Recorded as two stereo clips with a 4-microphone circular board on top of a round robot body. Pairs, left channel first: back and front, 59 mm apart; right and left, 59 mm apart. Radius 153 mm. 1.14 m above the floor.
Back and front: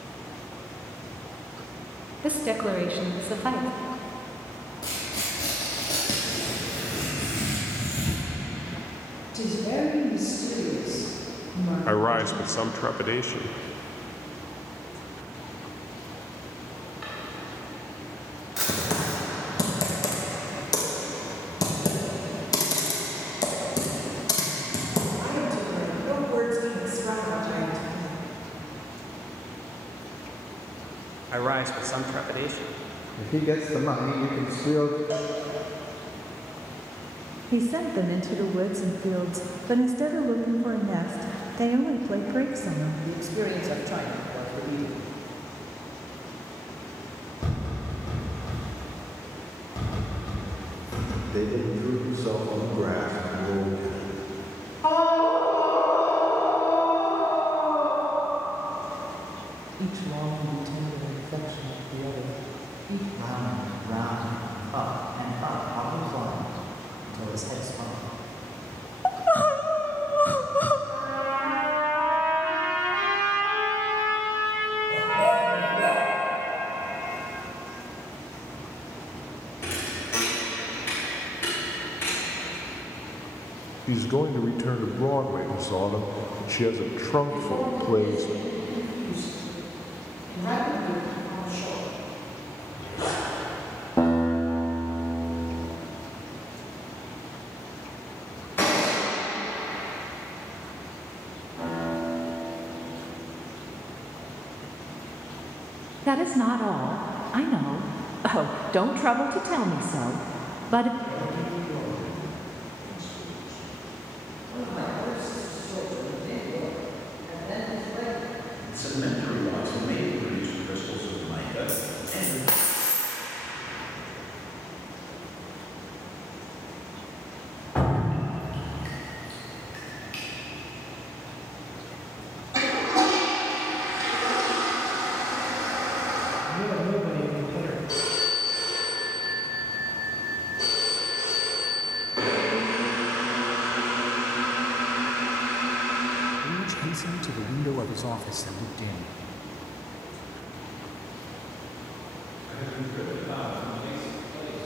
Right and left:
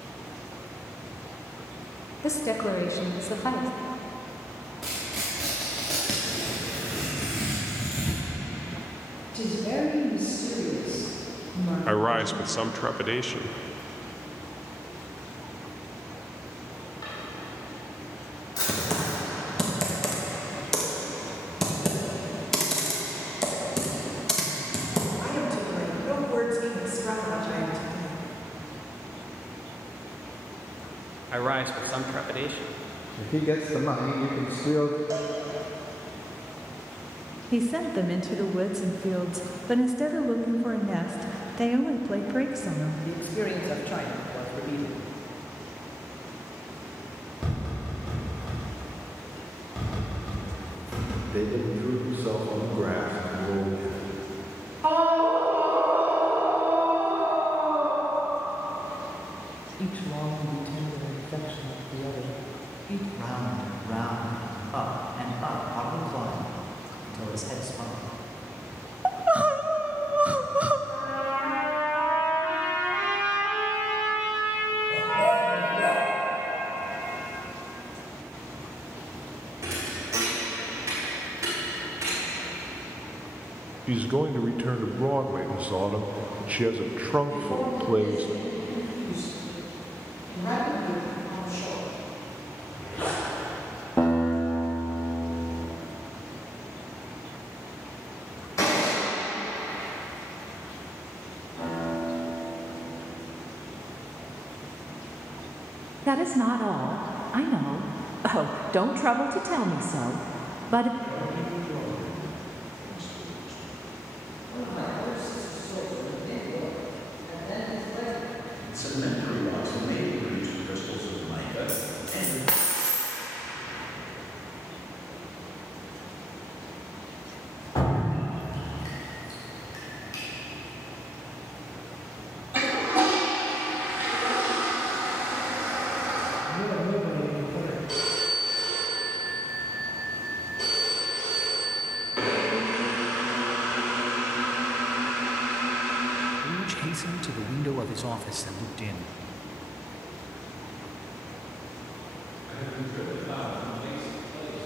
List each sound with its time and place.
2.2 s a woman speaking: 65° right, 1.0 m
4.8 s tearing paper: straight behind, 0.7 m
9.3 s a woman speaking: 160° right, 2.0 m
11.9 s a man speaking: straight behind, 0.6 m
17.0 s a drawer: 85° right, 1.9 m
18.7 s typing on a keyboard: 175° right, 1.0 m
25.2 s a woman speaking: 5° right, 2.5 m
31.3 s a man speaking: 30° left, 0.8 m
33.2 s a man speaking: 140° right, 0.8 m
35.1 s a cowbell: 60° left, 0.7 m
37.5 s a woman speaking: 10° left, 0.6 m
43.0 s a man speaking: 25° right, 1.2 m
47.4 s tapping: 175° right, 2.5 m
51.3 s a man speaking: 30° left, 1.5 m
54.8 s a scream: 145° left, 0.7 m
59.8 s a woman speaking: 25° right, 0.7 m
63.2 s a man speaking: 5° right, 1.6 m
69.0 s crying: 145° left, 0.6 m
70.9 s a trumpet: 40° right, 2.5 m
74.9 s a dog barking: 45° right, 2.5 m
79.6 s a thud: 130° left, 1.4 m
83.9 s a man speaking: 155° left, 0.7 m
87.3 s a man speaking: 130° right, 2 m
92.6 s a zipper: 160° right, 1.3 m
94.0 s a guitar: 145° right, 0.5 m
98.6 s a gunshot: 125° right, 2.5 m
101.6 s a guitar: 60° right, 2.5 m
106.1 s a woman speaking: 50° left, 0.6 m
111.0 s a man speaking: straight behind, 2 m
114.5 s a man speaking: 65° right, 1.7 m
118.7 s a man speaking: 125° right, 2 m
121.7 s a dropped coin: 165° right, 0.6 m
127.8 s dripping: 110° right, 2 m
132.5 s a toilet flushing: 30° left, 1.2 m
136.5 s a man speaking: 100° right, 1.1 m
137.9 s a phone ringing: straight behind, 3 m
142.2 s a blender: 15° left, 0.8 m
146.4 s a man speaking: straight behind, 0.5 m
152.5 s a man speaking: 155° right, 3.5 m